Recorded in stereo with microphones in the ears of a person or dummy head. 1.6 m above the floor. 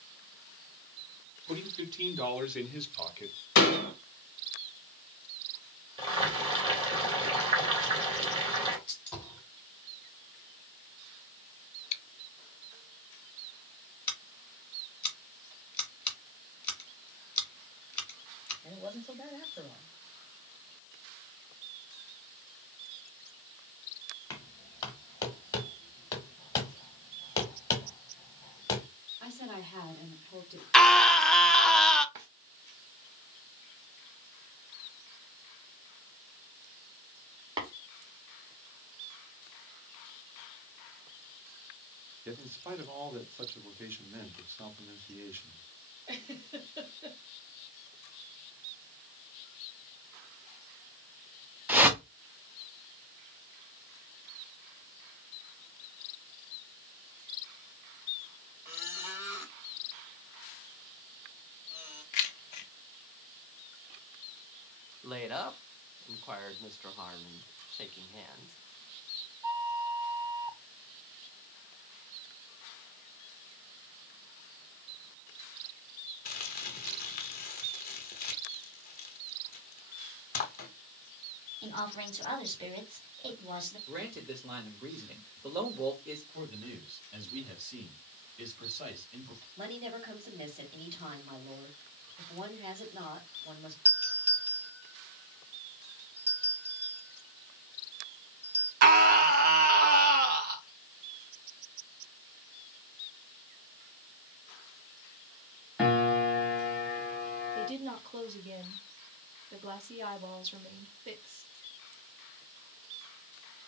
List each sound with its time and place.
1.5 s a man speaking: 35° right (ahead or behind), 1.4 m; by 3.4 s 20° left (ahead or behind), 1.2 m
3.5 s a door slam: 40° left (ahead or behind), 1.1 m
6.0 s boiling: 30° right (ahead or behind), 3.5 m
8.9 s a gunshot: 5° left (ahead or behind), 1.9 m
11.9 s chewing: 40° left (ahead or behind), 0.8 m
14.1 s scissors: 5° left (ahead or behind), 1.7 m
18.6 s a man speaking: 20° right (ahead or behind), 3 m
24.3 s knocking: 15° left (ahead or behind), 1.2 m
29.2 s a woman speaking: 25° right (ahead or behind), 3 m
30.7 s a scream: 5° left (ahead or behind), 0.9 m
32.1 s a drawer: 25° right (ahead or behind), 0.7 m
37.6 s tapping: 25° right (ahead or behind), 1.6 m
42.2 s a man speaking: 15° right (ahead or behind), 1.2 m
46.1 s a giggle: 25° right (ahead or behind), 1.5 m
51.7 s a whoosh: 10° right (ahead or behind), 0.8 m
58.6 s a squeak: 15° right (ahead or behind), 3.5 m
62.1 s keys jangling: 25° left (ahead or behind), 0.5 m
65.0 s a woman speaking: centre (ahead or behind), 0.8 m
69.4 s a flute: 15° right (ahead or behind), 0.6 m
76.2 s crumpling: 45° left (ahead or behind), 0.9 m
81.6 s a woman speaking: 30° right (ahead or behind), 3.5 m
83.9 s a man speaking: 10° right (ahead or behind), 1.1 m
86.3 s a man speaking: 35° right (ahead or behind), 2 m
89.6 s a woman speaking: 30° right (ahead or behind), 2 m
93.8 s a doorbell: 10° right (ahead or behind), 3 m
98.8 s a scream: 50° right (ahead or behind), 0.6 m
105.8 s a piano: 5° right (ahead or behind), 2.0 m
107.5 s a woman speaking: 35° right (ahead or behind), 2.5 m